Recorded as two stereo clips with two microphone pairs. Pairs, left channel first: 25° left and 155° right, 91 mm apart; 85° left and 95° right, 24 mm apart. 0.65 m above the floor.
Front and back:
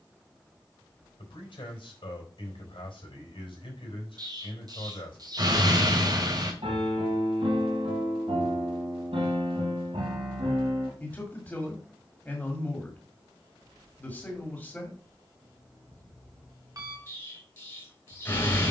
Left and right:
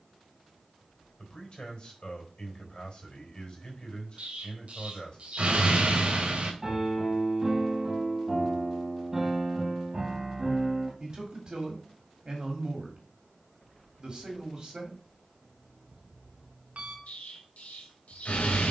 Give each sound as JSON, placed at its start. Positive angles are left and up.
{"t": 1.2, "sound": "a man speaking", "azimuth_deg": 40, "distance_m": 3.5}
{"t": 4.2, "sound": "an explosion", "azimuth_deg": -115, "distance_m": 1.9}
{"t": 6.6, "sound": "a piano", "azimuth_deg": -165, "distance_m": 3.0}
{"t": 11.0, "sound": "a man speaking", "azimuth_deg": -45, "distance_m": 1.8}
{"t": 15.4, "sound": "an alarm clock", "azimuth_deg": -110, "distance_m": 2.5}
{"t": 17.1, "sound": "an explosion", "azimuth_deg": 85, "distance_m": 3.5}